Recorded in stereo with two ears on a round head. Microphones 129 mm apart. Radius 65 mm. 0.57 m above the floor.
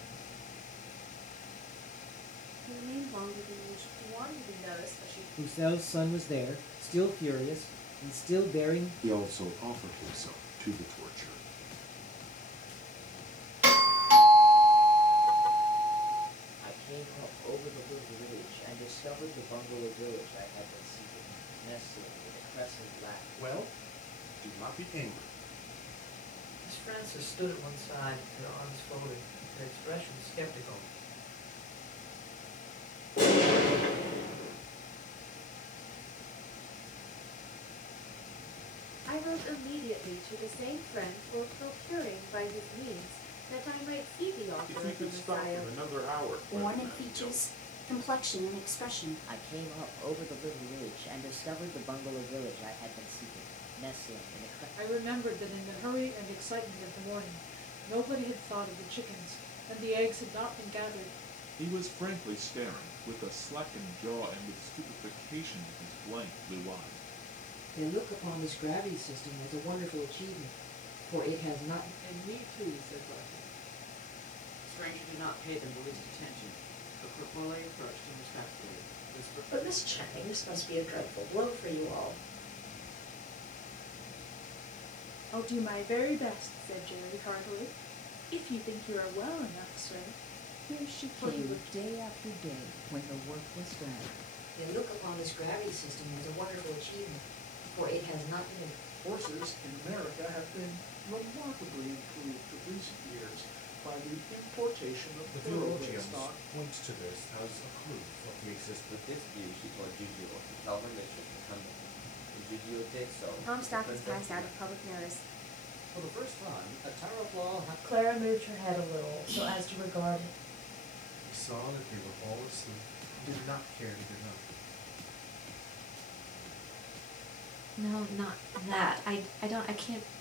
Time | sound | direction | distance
2.7 | a woman speaking | 45° right (ahead or behind) | 0.9 m
4.0 | a woman speaking | 30° right (ahead or behind) | 1.2 m
5.4 | a man speaking | 20° left (ahead or behind) | 0.6 m
9.0 | a man speaking | 25° right (ahead or behind) | 0.9 m
13.6 | a doorbell | 10° right (ahead or behind) | 1.9 m
16.6 | a man speaking | 75° left (ahead or behind) | 2 m
23.4 | a man speaking | 20° left (ahead or behind) | 1.4 m
26.6 | a man speaking | 55° left (ahead or behind) | 2.5 m
33.2 | an explosion | 60° left (ahead or behind) | 2.5 m
39.1 | a woman speaking | 70° left (ahead or behind) | 1.9 m
44.7 | a man speaking | 15° right (ahead or behind) | 1.0 m
46.5 | a woman speaking | 25° left (ahead or behind) | 1.2 m
49.3 | a man speaking | 10° right (ahead or behind) | 0.7 m
54.8 | a woman speaking | 35° right (ahead or behind) | 1.2 m
61.6 | a man speaking | 20° right (ahead or behind) | 0.7 m
67.8 | a woman speaking | 50° left (ahead or behind) | 2 m
72.0 | a woman speaking | 45° left (ahead or behind) | 1.6 m
74.7 | a woman speaking | 65° left (ahead or behind) | 3 m
79.5 | a woman speaking | 60° left (ahead or behind) | 3 m
85.3 | a woman speaking | 35° left (ahead or behind) | 1.0 m
90.7 | a woman speaking | centre (ahead or behind) | 0.7 m
94.6 | a woman speaking | 65° left (ahead or behind) | 2.5 m
98.8 | a man speaking | 20° right (ahead or behind) | 1.4 m
105.3 | a man speaking | 60° left (ahead or behind) | 1.7 m
108.9 | a man speaking | 35° left (ahead or behind) | 2 m
113.5 | a woman speaking | 5° right (ahead or behind) | 0.8 m
115.9 | a man speaking | 25° right (ahead or behind) | 1.4 m
117.8 | a woman speaking | 25° right (ahead or behind) | 1.6 m
119.3 | whispering | 60° left (ahead or behind) | 3 m
121.2 | a man speaking | 50° left (ahead or behind) | 3 m
127.8 | a woman speaking | 5° right (ahead or behind) | 1.0 m